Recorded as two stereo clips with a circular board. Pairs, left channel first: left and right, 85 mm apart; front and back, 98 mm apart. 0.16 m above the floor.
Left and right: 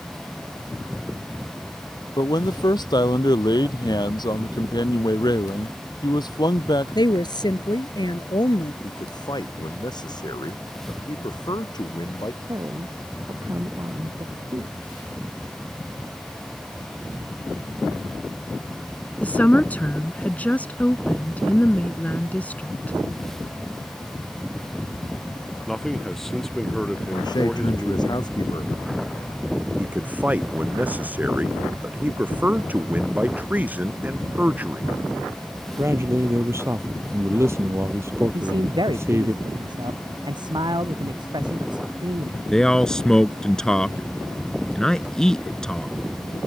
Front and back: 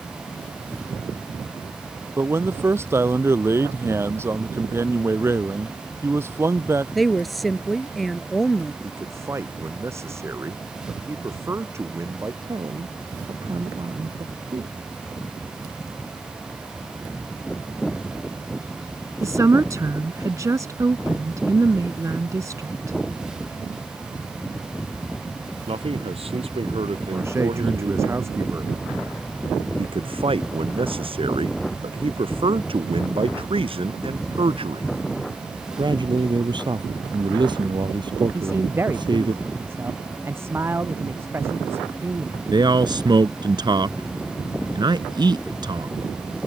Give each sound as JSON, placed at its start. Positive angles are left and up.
{"t": 2.2, "sound": "a man speaking", "azimuth_deg": 120}
{"t": 7.0, "sound": "a woman speaking", "azimuth_deg": 90}
{"t": 8.8, "sound": "a man speaking", "azimuth_deg": 120}
{"t": 12.4, "sound": "a woman speaking", "azimuth_deg": -140}
{"t": 19.2, "sound": "a woman speaking", "azimuth_deg": 150}
{"t": 25.7, "sound": "a man speaking", "azimuth_deg": 175}
{"t": 27.1, "sound": "a man speaking", "azimuth_deg": 120}
{"t": 29.8, "sound": "a man speaking", "azimuth_deg": -160}
{"t": 35.8, "sound": "a man speaking", "azimuth_deg": -145}
{"t": 38.3, "sound": "a man speaking", "azimuth_deg": -115}
{"t": 42.5, "sound": "a man speaking", "azimuth_deg": 170}